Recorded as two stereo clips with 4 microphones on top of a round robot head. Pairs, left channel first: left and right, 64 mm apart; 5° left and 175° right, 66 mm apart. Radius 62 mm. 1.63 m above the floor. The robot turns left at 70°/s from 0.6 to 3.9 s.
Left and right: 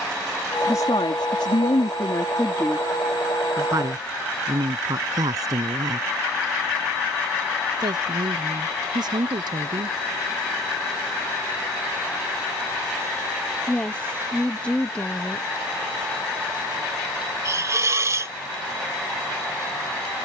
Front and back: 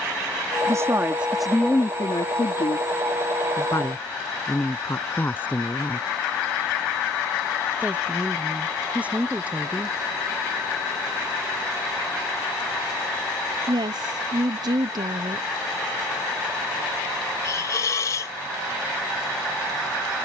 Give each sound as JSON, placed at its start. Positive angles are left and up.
{"t": 0.7, "sound": "a woman speaking", "azimuth_deg": 150}
{"t": 3.6, "sound": "a woman speaking", "azimuth_deg": -40}
{"t": 7.8, "sound": "a woman speaking", "azimuth_deg": -100}
{"t": 13.7, "sound": "a woman speaking", "azimuth_deg": 165}
{"t": 17.4, "sound": "a hiss", "azimuth_deg": -50}